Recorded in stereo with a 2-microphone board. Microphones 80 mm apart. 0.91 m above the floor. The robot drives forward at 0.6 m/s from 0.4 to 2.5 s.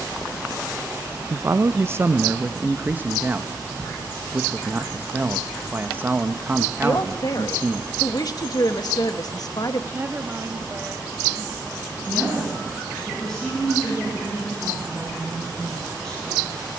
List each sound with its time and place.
1.3 s a man speaking: 35° right (ahead or behind), 0.7 m; by 7.8 s 25° right (ahead or behind), 0.9 m
6.8 s a man speaking: 55° left (ahead or behind), 1.3 m
9.9 s a woman speaking: 30° right (ahead or behind), 1.2 m
12.1 s a woman speaking: 5° left (ahead or behind), 9 m